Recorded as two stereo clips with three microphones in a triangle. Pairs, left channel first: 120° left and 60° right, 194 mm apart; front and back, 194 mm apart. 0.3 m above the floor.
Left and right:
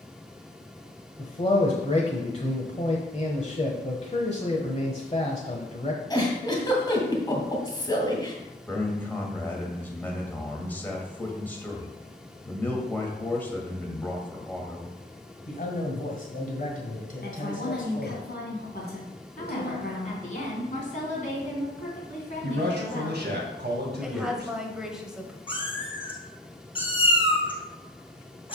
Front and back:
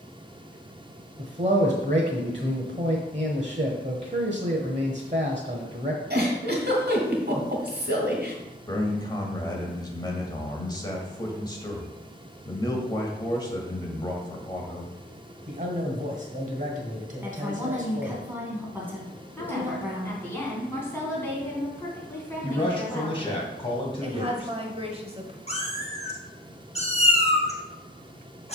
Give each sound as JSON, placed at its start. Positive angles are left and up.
{"t": 1.2, "sound": "a man speaking", "azimuth_deg": 160, "distance_m": 1.1}
{"t": 6.1, "sound": "a giggle", "azimuth_deg": -170, "distance_m": 1.9}
{"t": 8.7, "sound": "a man speaking", "azimuth_deg": 50, "distance_m": 1.6}
{"t": 15.5, "sound": "a man speaking", "azimuth_deg": 150, "distance_m": 2.0}
{"t": 17.2, "sound": "a woman speaking", "azimuth_deg": 100, "distance_m": 2.5}
{"t": 19.4, "sound": "a woman speaking", "azimuth_deg": 75, "distance_m": 3.0}
{"t": 22.4, "sound": "a man speaking", "azimuth_deg": -55, "distance_m": 1.8}
{"t": 24.0, "sound": "a woman speaking", "azimuth_deg": -145, "distance_m": 1.2}
{"t": 25.5, "sound": "a cat meowing", "azimuth_deg": 60, "distance_m": 1.6}